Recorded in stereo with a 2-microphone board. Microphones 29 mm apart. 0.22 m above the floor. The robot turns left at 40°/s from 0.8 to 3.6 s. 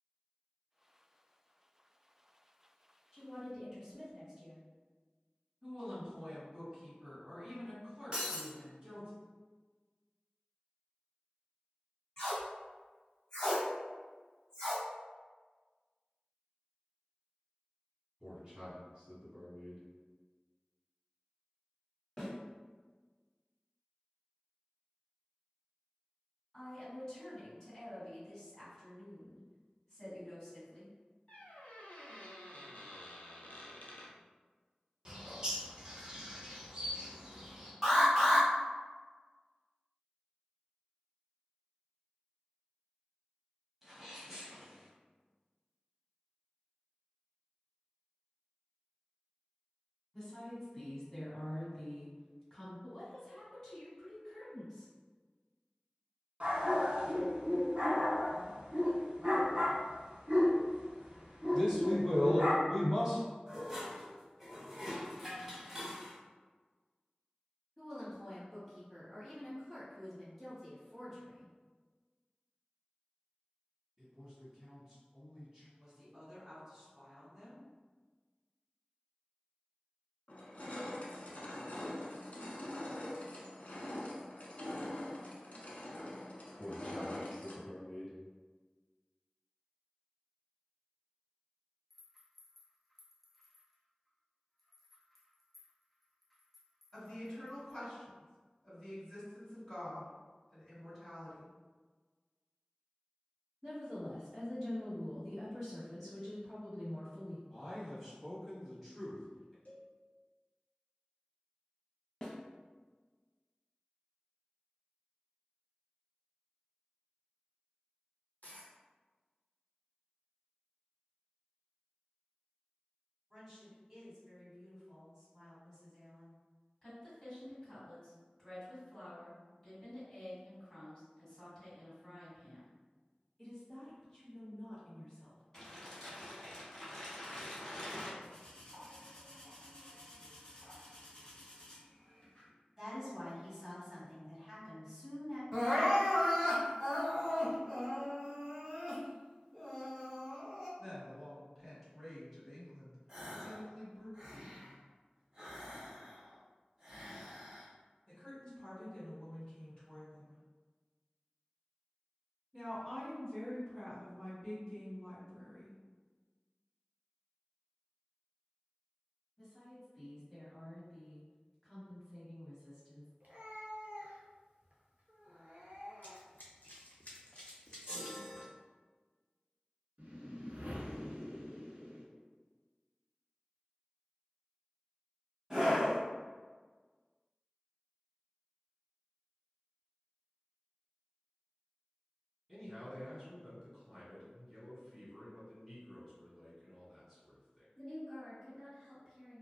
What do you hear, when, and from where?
3.1 s a woman speaking: 5° right (ahead or behind), 1.9 m; by 4.7 s 20° right (ahead or behind), 1.9 m
5.6 s a woman speaking: 15° right (ahead or behind), 1.1 m
8.1 s breaking glass: 30° right (ahead or behind), 1.4 m
12.2 s tape being pulled: 25° left (ahead or behind), 1.3 m
18.2 s a man speaking: 20° right (ahead or behind), 1.9 m
22.2 s a snare drum: 10° left (ahead or behind), 1.2 m
26.5 s a woman speaking: 15° left (ahead or behind), 1.6 m
31.3 s a squeak: 65° left (ahead or behind), 0.5 m
35.0 s a bird: 25° right (ahead or behind), 0.7 m
37.8 s an alarm: 5° left (ahead or behind), 1.2 m
43.8 s a sneeze: 15° right (ahead or behind), 1.0 m
50.1 s a woman speaking: 10° left (ahead or behind), 1.5 m
52.8 s a woman speaking: 10° left (ahead or behind), 1.5 m
56.4 s a dog barking: 45° right (ahead or behind), 0.6 m
61.5 s a man speaking: 20° right (ahead or behind), 1.2 m
63.5 s dishes clattering: 10° right (ahead or behind), 0.8 m
67.8 s a woman speaking: 5° left (ahead or behind), 1.1 m
74.0 s a man speaking: 15° right (ahead or behind), 2.0 m
75.8 s a woman speaking: 15° right (ahead or behind), 1.4 m
80.3 s crushing: 55° left (ahead or behind), 0.6 m
86.6 s a man speaking: 10° left (ahead or behind), 1.9 m
91.9 s a rattle: centre (ahead or behind), 0.8 m
96.9 s a woman speaking: 20° left (ahead or behind), 1.6 m
103.6 s a woman speaking: 10° left (ahead or behind), 1.0 m
107.5 s a man speaking: 5° left (ahead or behind), 1.0 m
109.7 s a cowbell: 60° left (ahead or behind), 0.9 m
112.2 s a snare drum: 20° left (ahead or behind), 0.5 m
118.4 s a dropped coin: 60° left (ahead or behind), 0.7 m
123.3 s a woman speaking: 20° right (ahead or behind), 1.3 m
126.8 s a woman speaking: 5° left (ahead or behind), 1.7 m
133.4 s a woman speaking: 10° left (ahead or behind), 1.0 m
135.5 s crumpling: 15° left (ahead or behind), 1.1 m
138.2 s cutlery clinking: 35° left (ahead or behind), 1.2 m
142.8 s a woman speaking: 10° right (ahead or behind), 1.4 m
145.5 s crying: 5° right (ahead or behind), 1.2 m
150.8 s a woman speaking: centre (ahead or behind), 1.0 m
153.1 s a gasp: 25° right (ahead or behind), 1.3 m
158.1 s a woman speaking: 25° left (ahead or behind), 1.4 m
162.5 s a woman speaking: 15° left (ahead or behind), 1.5 m
169.4 s a woman speaking: centre (ahead or behind), 1.0 m
173.2 s a cat meowing: 60° right (ahead or behind), 0.7 m
176.0 s running footsteps: 75° left (ahead or behind), 0.8 m; by 178.5 s 10° left (ahead or behind), 1.2 m
177.9 s a chime: 30° right (ahead or behind), 1.4 m
180.0 s a whoosh: 70° right (ahead or behind), 0.7 m
185.5 s a scream: 20° right (ahead or behind), 1.4 m
192.5 s a man speaking: 10° right (ahead or behind), 1.7 m
197.8 s a woman speaking: 5° left (ahead or behind), 1.7 m